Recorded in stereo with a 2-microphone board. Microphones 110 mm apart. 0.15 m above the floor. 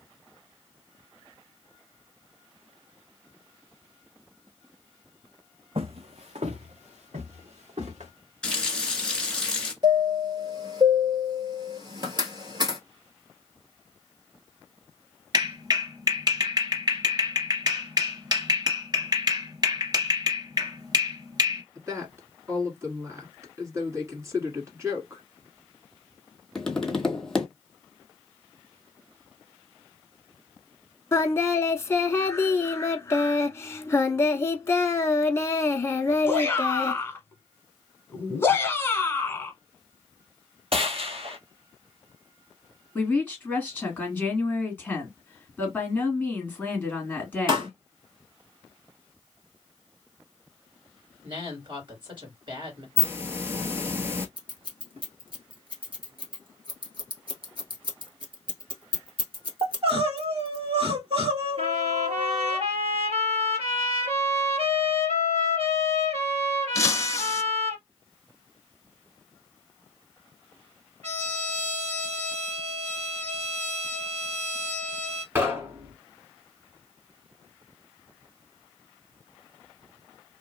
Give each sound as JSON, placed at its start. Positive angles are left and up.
{"t": 5.8, "sound": "footsteps", "side_deg": -55, "distance_m": 0.5}
{"t": 8.4, "sound": "a running tap", "side_deg": 5, "distance_m": 1.2}
{"t": 9.8, "sound": "a chime", "side_deg": -40, "distance_m": 1.6}
{"t": 15.3, "sound": "a clap", "side_deg": -40, "distance_m": 2.0}
{"t": 21.8, "sound": "a woman speaking", "side_deg": -25, "distance_m": 1.6}
{"t": 26.6, "sound": "tapping", "side_deg": 5, "distance_m": 0.9}
{"t": 31.1, "sound": "singing", "side_deg": 25, "distance_m": 0.6}
{"t": 36.3, "sound": "a shout", "side_deg": 20, "distance_m": 1.1}
{"t": 40.7, "sound": "a gunshot", "side_deg": -60, "distance_m": 0.8}
{"t": 43.0, "sound": "a woman speaking", "side_deg": 15, "distance_m": 1.8}
{"t": 47.5, "sound": "a pop", "side_deg": -45, "distance_m": 1.2}
{"t": 51.2, "sound": "a woman speaking", "side_deg": -45, "distance_m": 2.5}
{"t": 53.0, "sound": "a hiss", "side_deg": -20, "distance_m": 0.8}
{"t": 54.4, "sound": "scissors", "side_deg": -55, "distance_m": 1.3}
{"t": 59.6, "sound": "crying", "side_deg": -55, "distance_m": 1.9}
{"t": 61.6, "sound": "a trumpet", "side_deg": -60, "distance_m": 2.0}
{"t": 66.8, "sound": "breaking glass", "side_deg": 30, "distance_m": 0.7}
{"t": 71.0, "sound": "a trumpet", "side_deg": -75, "distance_m": 0.7}
{"t": 75.3, "sound": "knocking", "side_deg": -20, "distance_m": 1.3}